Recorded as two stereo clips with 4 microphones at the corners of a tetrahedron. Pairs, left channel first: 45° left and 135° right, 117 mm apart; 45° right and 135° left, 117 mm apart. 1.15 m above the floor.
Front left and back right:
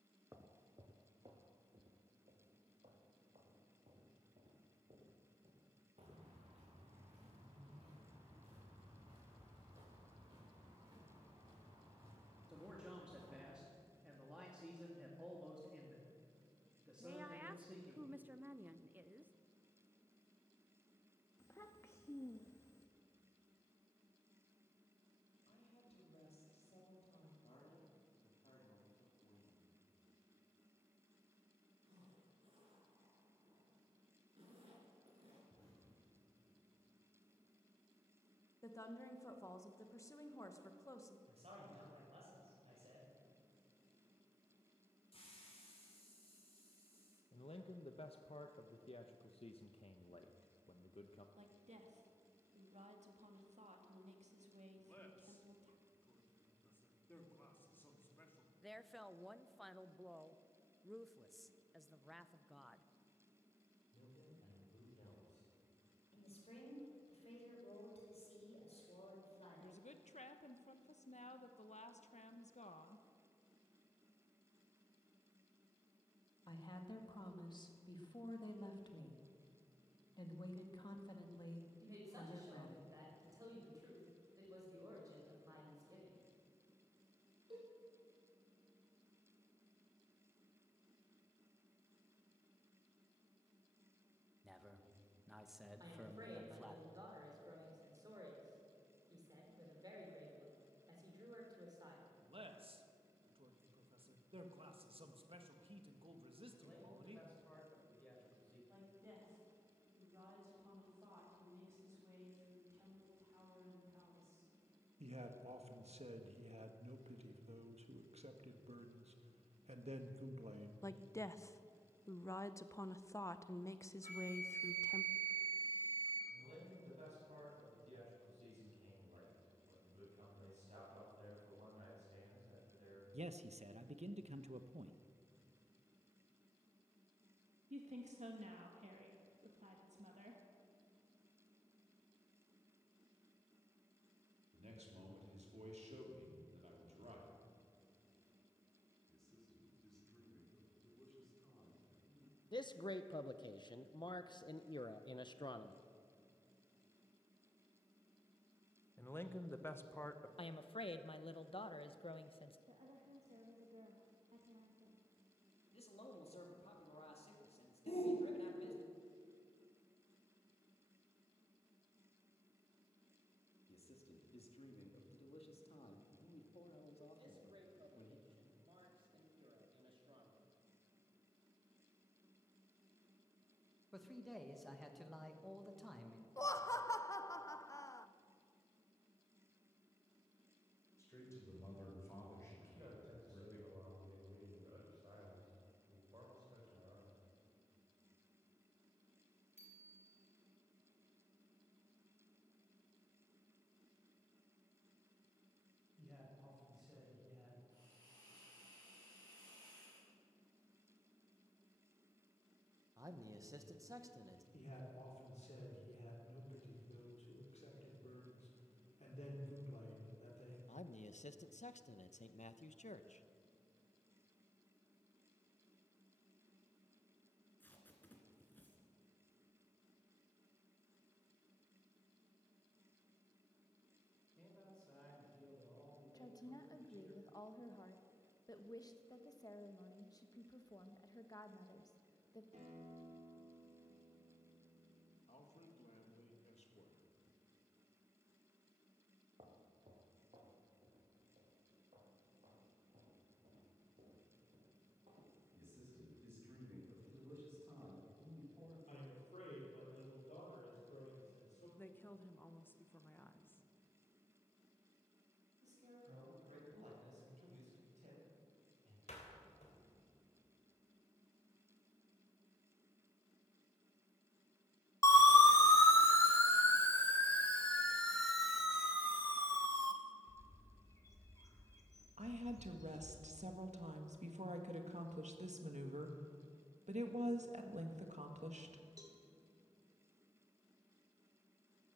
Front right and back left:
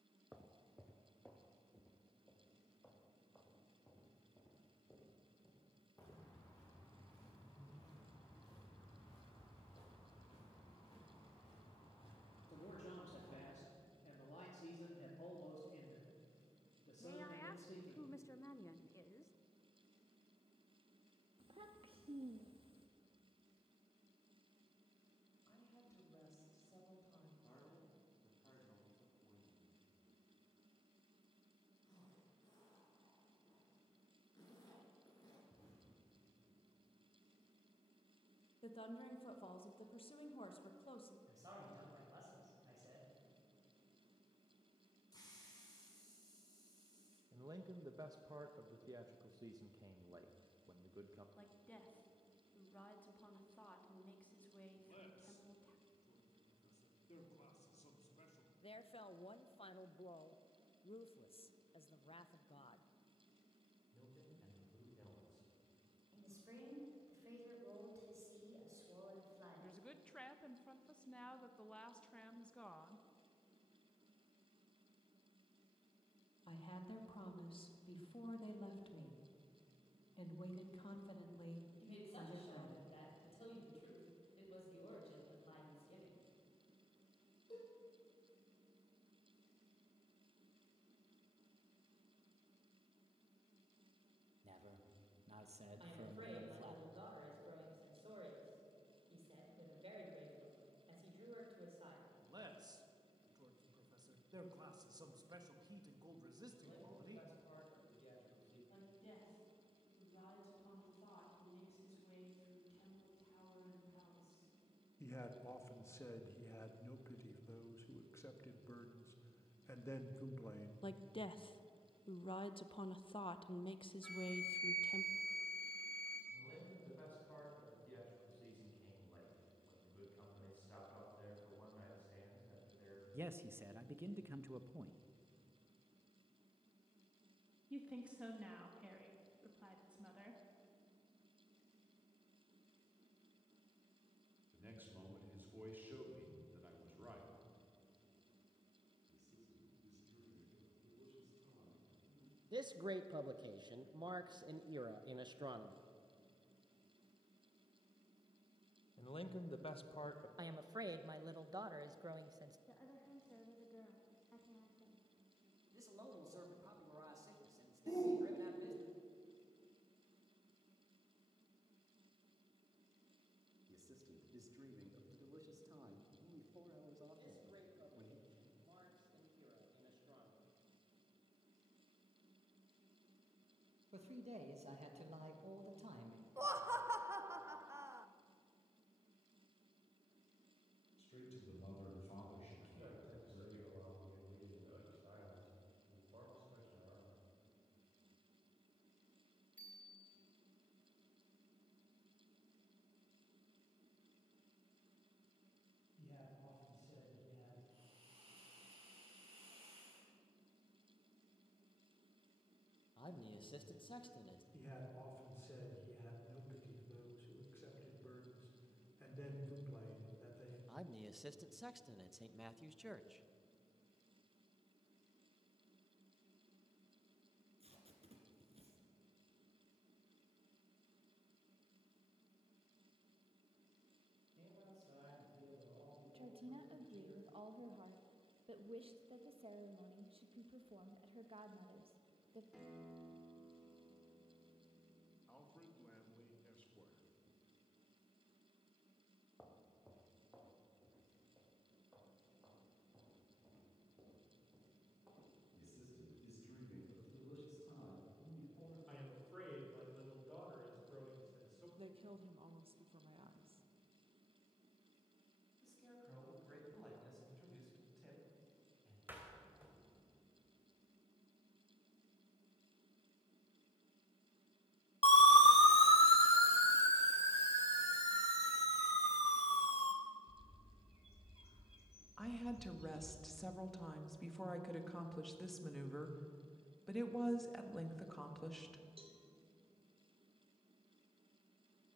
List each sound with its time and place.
0.3 s footsteps: 140° right, 1.1 m; by 6.2 s 120° right, 5.5 m
6.0 s footsteps: 105° right, 5 m; by 13.5 s 85° right, 9.5 m
12.5 s a man speaking: 55° right, 2 m
17.0 s a woman speaking: 75° right, 0.7 m
21.4 s a child speaking: 105° left, 0.7 m
25.5 s a woman speaking: 20° left, 6 m
27.4 s a man speaking: 10° left, 2.5 m
31.8 s a zipper: 100° right, 4.5 m
35.5 s an explosion: 15° right, 6 m
38.6 s a woman speaking: 15° right, 1.4 m
41.3 s a man speaking: 165° right, 6.5 m
45.1 s a hiss: 10° left, 3.5 m
47.3 s a man speaking: 80° left, 0.7 m
51.4 s a woman speaking: 120° right, 2.0 m
54.8 s a man speaking: 30° right, 2.5 m
58.6 s a woman speaking: 45° right, 0.6 m
63.9 s a man speaking: 30° left, 4 m
66.1 s a woman speaking: 70° left, 4.5 m
69.6 s a woman speaking: 35° left, 0.8 m
76.5 s a woman speaking: 5° right, 1.9 m
81.8 s a woman speaking: 75° right, 5 m
87.5 s a cowbell: 90° right, 6 m
94.4 s a man speaking: 140° left, 1.3 m
95.8 s a woman speaking: 170° left, 4 m
102.2 s a man speaking: 170° right, 1.6 m
106.5 s a man speaking: 35° right, 4.5 m
108.7 s a woman speaking: 70° right, 7 m
115.0 s a man speaking: 110° right, 1.4 m
120.8 s a woman speaking: 15° right, 0.7 m
124.0 s a flute: 35° left, 4.5 m
126.3 s a man speaking: 120° right, 7.5 m
133.1 s a man speaking: 155° right, 0.8 m
137.7 s a woman speaking: 145° right, 1.6 m
144.5 s a man speaking: 150° right, 3 m
149.1 s a man speaking: 130° left, 4 m
152.5 s a man speaking: 90° left, 0.6 m
159.0 s a man speaking: 25° right, 1.0 m
160.4 s a woman speaking: 80° left, 0.8 m
162.7 s a woman speaking: 115° right, 1.7 m
165.7 s a man speaking: 75° left, 1.8 m
167.9 s a shout: 15° left, 1.1 m
173.7 s a man speaking: 75° left, 1.9 m
177.2 s a man speaking: straight behind, 2.5 m
183.9 s a man speaking: 135° left, 1.5 m
186.4 s laughter: 90° left, 0.6 m
191.0 s a man speaking: 20° right, 5.5 m
192.6 s a man speaking: 170° left, 6 m
199.6 s a bicycle bell: 125° right, 3.5 m
206.0 s a man speaking: 50° right, 6 m
207.7 s a hiss: 100° left, 5.5 m
213.0 s a man speaking: 80° right, 1.3 m
214.5 s a man speaking: 25° left, 3.5 m
220.7 s a man speaking: 45° left, 0.7 m
227.6 s tape being pulled: 115° left, 2.5 m
234.4 s a man speaking: 125° left, 3.5 m
236.1 s a woman speaking: 100° left, 1.3 m
242.5 s a guitar: 140° right, 4 m
245.3 s a man speaking: 35° left, 2 m
249.4 s footsteps: 120° right, 3 m; by 255.3 s 140° right, 8.5 m
255.5 s a man speaking: 65° right, 7.5 m
258.9 s a woman speaking: 40° left, 4 m
261.8 s a woman speaking: 115° left, 1.1 m
265.6 s a man speaking: 135° right, 6 m
269.1 s a door slam: 60° left, 3 m
275.0 s a siren: 20° right, 3.5 m; by 279.9 s 80° right, 1.4 m
280.3 s a bird: 15° right, 2 m
282.2 s a woman speaking: 135° right, 1.6 m
289.0 s a cowbell: 170° left, 2 m